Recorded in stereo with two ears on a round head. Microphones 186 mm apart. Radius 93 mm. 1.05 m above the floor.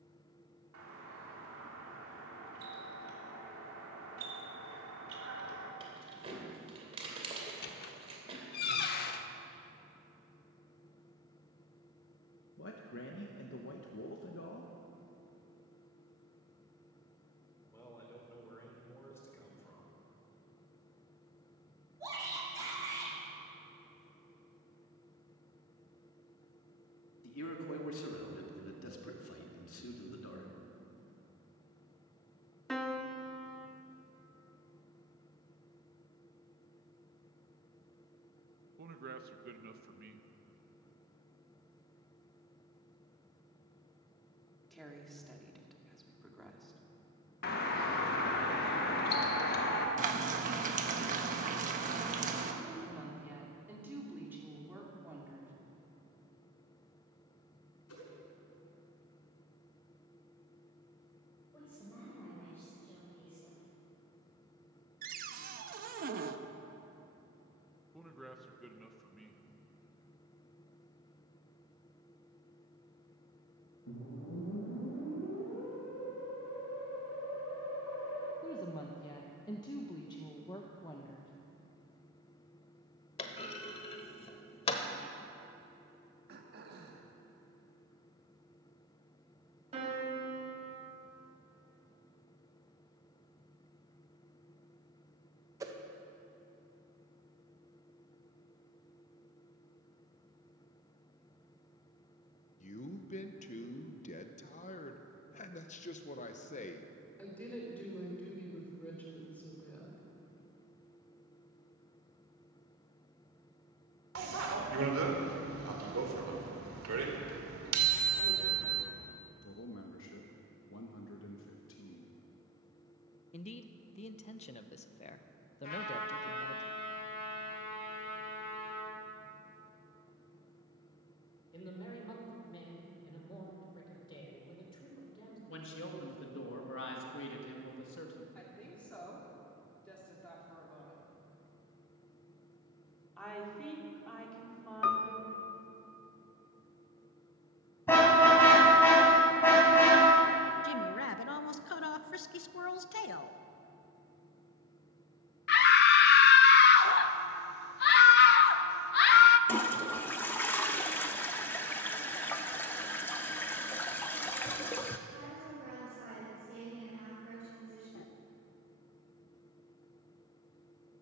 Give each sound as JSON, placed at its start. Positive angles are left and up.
{"t": 0.7, "sound": "a doorbell", "side_deg": -80, "distance_m": 3.0}
{"t": 5.8, "sound": "keys jangling", "side_deg": -30, "distance_m": 2.5}
{"t": 7.5, "sound": "a squeak", "side_deg": 50, "distance_m": 0.8}
{"t": 12.6, "sound": "a man speaking", "side_deg": 60, "distance_m": 1.0}
{"t": 17.7, "sound": "a man speaking", "side_deg": 15, "distance_m": 3.0}
{"t": 22.0, "sound": "a shout", "side_deg": -20, "distance_m": 2.5}
{"t": 27.2, "sound": "a man speaking", "side_deg": 75, "distance_m": 2.0}
{"t": 32.7, "sound": "a piano", "side_deg": 0, "distance_m": 1.0}
{"t": 38.8, "sound": "a man speaking", "side_deg": -50, "distance_m": 1.0}
{"t": 44.7, "sound": "a woman speaking", "side_deg": 0, "distance_m": 1.9}
{"t": 47.4, "sound": "a doorbell", "side_deg": 50, "distance_m": 1.4}
{"t": 50.0, "sound": "frying", "side_deg": -40, "distance_m": 1.3}
{"t": 52.6, "sound": "a woman speaking", "side_deg": -10, "distance_m": 3.0}
{"t": 57.9, "sound": "a whoosh", "side_deg": 85, "distance_m": 6.0}
{"t": 61.5, "sound": "a woman speaking", "side_deg": 10, "distance_m": 4.5}
{"t": 65.0, "sound": "a cupboard door", "side_deg": -45, "distance_m": 0.8}
{"t": 67.9, "sound": "a man speaking", "side_deg": 0, "distance_m": 0.9}
{"t": 73.9, "sound": "a whoosh", "side_deg": 80, "distance_m": 6.0}
{"t": 78.4, "sound": "a woman speaking", "side_deg": 20, "distance_m": 0.9}
{"t": 83.2, "sound": "a clunk", "side_deg": 30, "distance_m": 1.1}
{"t": 86.3, "sound": "throat clearing", "side_deg": -50, "distance_m": 1.6}
{"t": 89.7, "sound": "a piano", "side_deg": -30, "distance_m": 3.5}
{"t": 95.6, "sound": "a whoosh", "side_deg": -15, "distance_m": 1.3}
{"t": 102.6, "sound": "a man speaking", "side_deg": 35, "distance_m": 0.9}
{"t": 107.2, "sound": "a woman speaking", "side_deg": 5, "distance_m": 4.0}
{"t": 114.2, "sound": "a bicycle bell", "side_deg": -80, "distance_m": 2.0}
{"t": 119.4, "sound": "a man speaking", "side_deg": 70, "distance_m": 1.0}
{"t": 123.3, "sound": "a man speaking", "side_deg": 30, "distance_m": 0.6}
{"t": 125.6, "sound": "a trumpet", "side_deg": 45, "distance_m": 2.5}
{"t": 131.5, "sound": "a man speaking", "side_deg": 25, "distance_m": 3.0}
{"t": 135.5, "sound": "a man speaking", "side_deg": 65, "distance_m": 1.7}
{"t": 138.3, "sound": "a woman speaking", "side_deg": 5, "distance_m": 2.5}
{"t": 143.2, "sound": "a woman speaking", "side_deg": 5, "distance_m": 3.0}
{"t": 144.8, "sound": "a piano", "side_deg": 55, "distance_m": 0.8}
{"t": 147.9, "sound": "a car horn", "side_deg": 10, "distance_m": 4.0}
{"t": 150.6, "sound": "a woman speaking", "side_deg": 65, "distance_m": 0.6}
{"t": 155.5, "sound": "a scream", "side_deg": 50, "distance_m": 0.6}
{"t": 159.5, "sound": "a toilet flushing", "side_deg": 10, "distance_m": 0.7}
{"t": 165.1, "sound": "a woman speaking", "side_deg": -40, "distance_m": 4.0}
{"t": 167.9, "sound": "breathing", "side_deg": 65, "distance_m": 0.9}